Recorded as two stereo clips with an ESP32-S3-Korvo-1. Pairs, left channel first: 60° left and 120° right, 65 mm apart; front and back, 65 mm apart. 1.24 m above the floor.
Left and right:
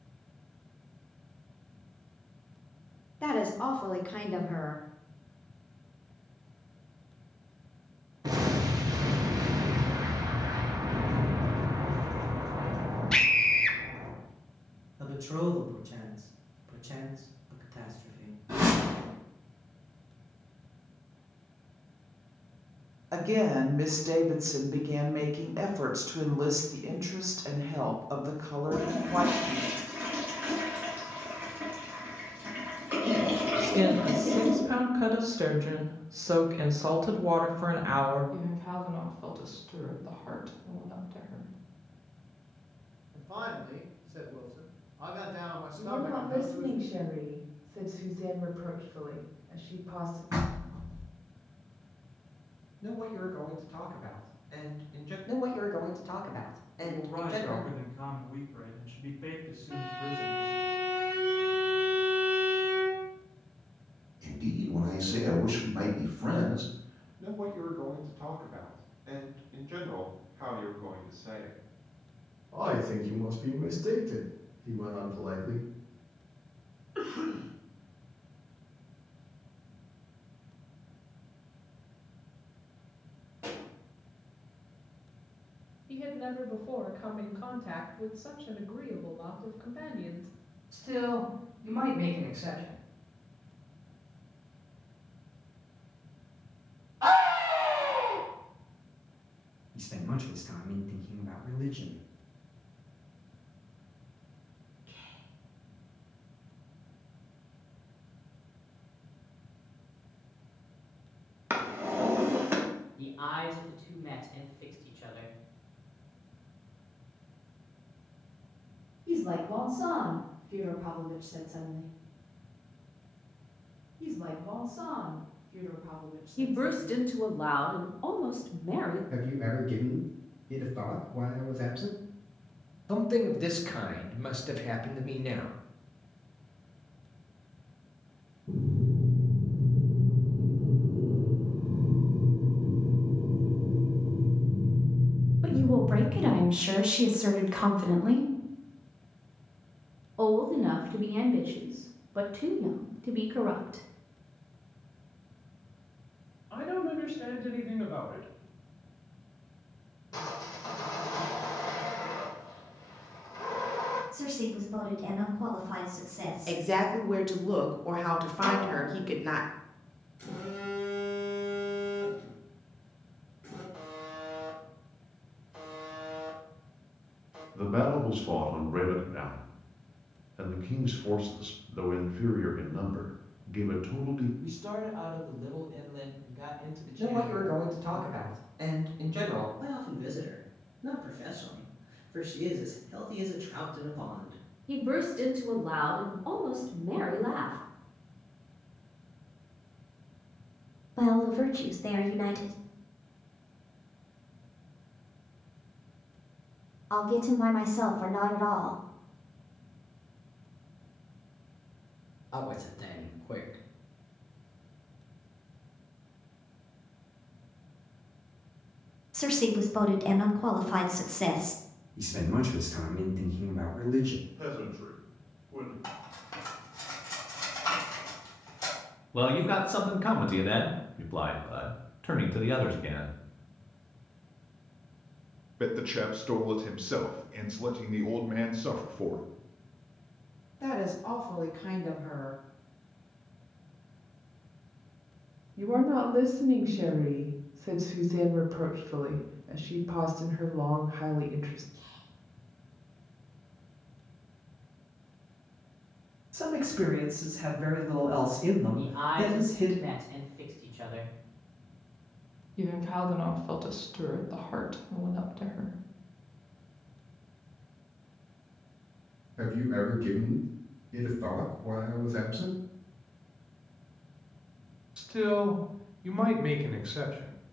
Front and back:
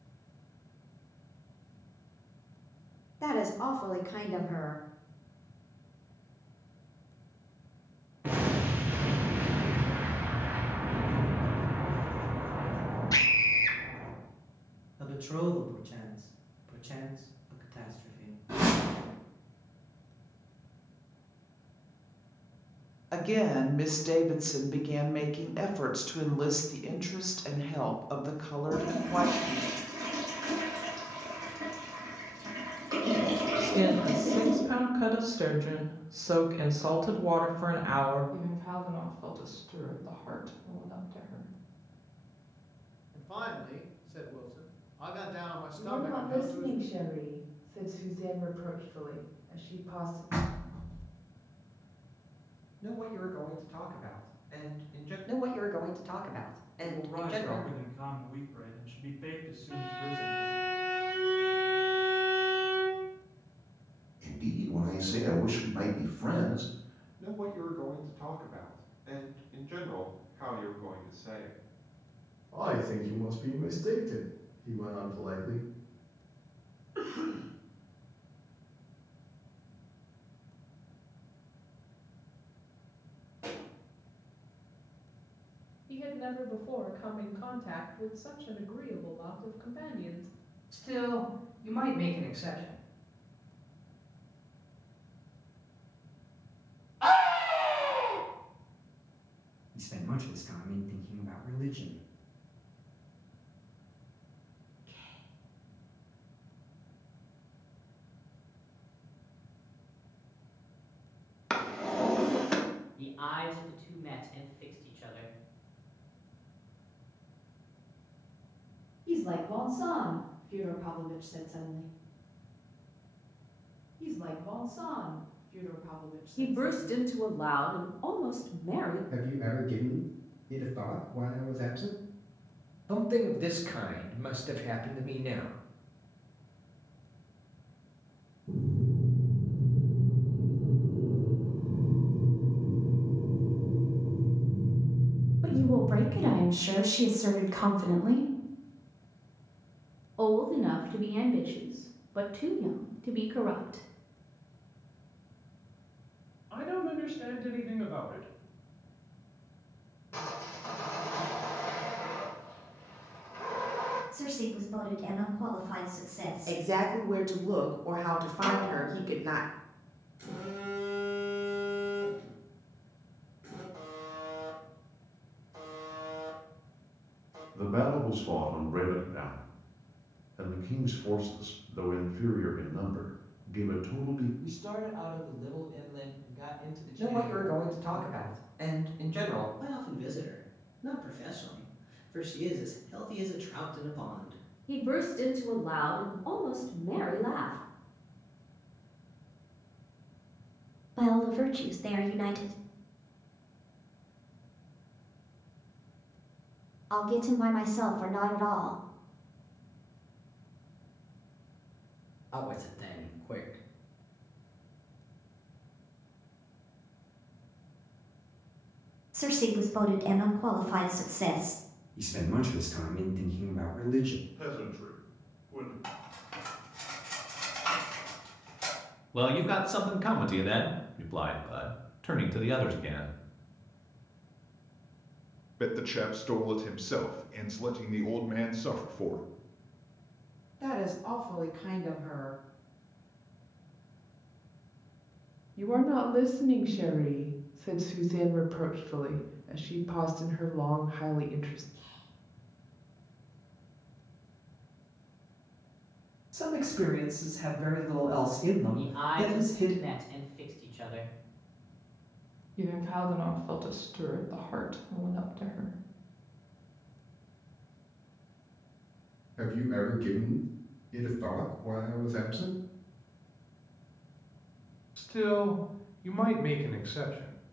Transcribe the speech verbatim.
That is awfully kind of her. A betrothal, perchance. Perchance, a catastrophe. Again, Miss Davidson began making efforts to enlist the interest and help of the colored and white people. In a six-pound cut of sturgeon, soak in salted water for an hour. Even Kavanaugh felt a stir at the heart and went up to her. And finally, said Wilson, I got down on my stomach. You're not listening, to... Cherie, said Suzanne reproachfully as she paused. Know what you're going to talk about, and in general. Know what you're going to talk about, and will rise in general. Quicker than common wheat bread, and should be baked as soon as risen. Indeed, when I say I wish we might be friends. Know what you're going to talk about, and in general, how you're going to say it. I think you must be mistaken, he went on politely. He had never before come in contact with such an agreeable lot of companions. Still, you might make an exception. He spent much of his time in thinking about religion. The eyes of the two met and fixed each other. He's like Von Sohn, Fyodor Pavlovich said suddenly. He's like Von Sohn, Fyodor Pavlovich said He burst suddenly. into a loud and almost merry. Have you ever given it a thought while I was absent? Something of this kind must have happened to me now. But you will break it, I am sure, she asserted confidently. Old enough to be ambitious, but too young to be corrupt. I don't understand anything about it. Circe was voted an unqualified success. Exactly where to look or how to find her, he could not. The battle was fought on Breda Down, and the king's forces, though inferior in number, gave a total de- We started out of the little inlet and got into the channel. Know what you're going to talk about, and in general. I often visit her, not professionally, for she is as healthy as a trout in a pond. He burst into a loud and almost merry laugh. By all the virtues, they are united. I'll get him by myself or not at all. Out with it then, quick. Circe was voted an unqualified success. He spent much of his time in thinking about religion. Peasantry. When... Well, you've got something coming to you then, replied Bud, turning to the others again. Bet the chap stole it himself, and's letting the old man suffer for it. That is awfully kind of her. You are not listening, Cherie, said Suzanne reproachfully as she paused in her long, highly interested. Some experiences have very little else in them. The eyes of the two met and fixed each other. Even Kavanaugh felt a stir at the heart and went up to her. Have you ever given it a thought while I was absent? Still, you might make an exception.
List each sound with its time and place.
3.2 s a woman speaking: 5° left, 0.6 m
8.2 s an explosion: 120° right, 0.5 m
13.1 s a scream: 15° right, 0.5 m
15.0 s a man speaking: 115° right, 0.9 m
18.5 s a whoosh: 140° right, 1.9 m
23.1 s a woman speaking: 85° right, 0.7 m
28.7 s a toilet flushing: straight behind, 1.0 m
33.6 s a woman speaking: 155° right, 0.6 m
38.3 s a woman speaking: 160° left, 1.0 m
43.1 s a man speaking: 90° right, 0.9 m
45.8 s a woman speaking: 130° right, 1.7 m
50.3 s knocking: 140° right, 2 m
52.8 s a man speaking: 55° left, 1.5 m
55.3 s a man speaking: 75° left, 0.7 m
56.8 s a man speaking: 100° left, 1.2 m
59.7 s a violin: 115° right, 2 m
64.2 s a man speaking: 130° right, 1.5 m
67.2 s a man speaking: 130° right, 1.0 m
72.5 s a man speaking: 165° right, 1.2 m
77.0 s a cough: 170° left, 0.7 m
83.4 s a pop: 150° right, 0.9 m
85.9 s a woman speaking: 5° right, 0.7 m
90.7 s a man speaking: 85° right, 1.6 m
97.0 s a scream: 95° right, 1.2 m
99.7 s a man speaking: 140° left, 1.3 m
104.9 s whispering: 155° right, 0.6 m
111.5 s a drawer: 75° right, 0.5 m
113.0 s a man speaking: 65° left, 1.2 m
119.1 s a woman speaking: 140° right, 1.5 m
124.0 s a woman speaking: 125° right, 1.6 m
126.4 s a woman speaking: 15° left, 0.5 m
129.1 s a man speaking: 165° left, 0.8 m
132.9 s a man speaking: 140° left, 0.7 m
138.5 s breathing: 140° left, 0.7 m
145.4 s a woman speaking: 165° left, 0.8 m
150.2 s a woman speaking: 145° right, 0.5 m
156.5 s a woman speaking: 115° left, 1.4 m
160.1 s sawing: 50° left, 0.9 m
164.1 s a woman speaking: 115° right, 1.3 m
166.5 s a woman speaking: 155° left, 0.8 m
168.4 s a snare drum: 85° right, 1.9 m
170.2 s a phone buzzing: 125° left, 1.8 m
173.7 s a buzzer: 165° left, 0.9 m
177.6 s a man speaking: 170° left, 0.9 m
184.4 s a woman speaking: 165° right, 1.2 m
187.0 s a man speaking: 120° right, 1.4 m
189.6 s a man speaking: 90° right, 1.9 m
194.7 s a woman speaking: 50° right, 0.6 m
201.0 s a woman speaking: 90° left, 0.8 m
206.9 s a woman speaking: 85° left, 0.5 m
212.3 s a man speaking: 50° left, 0.8 m
219.1 s a woman speaking: 140° left, 0.6 m
222.0 s a man speaking: 100° right, 1.2 m
224.2 s a man speaking: 105° right, 1.7 m
225.8 s cutlery clinking: 75° left, 1.2 m
229.1 s a man speaking: 70° left, 0.5 m
235.6 s a man speaking: 75° right, 0.5 m
240.6 s a woman speaking: 100° left, 1.5 m
245.6 s a woman speaking: 100° right, 0.6 m
251.7 s whispering: 135° right, 0.7 m
256.3 s a man speaking: 170° right, 1.3 m
258.7 s a man speaking: 90° right, 1.9 m
262.6 s a woman speaking: 135° left, 0.7 m
269.4 s a man speaking: 85° right, 1.5 m
275.0 s a man speaking: 50° right, 0.6 m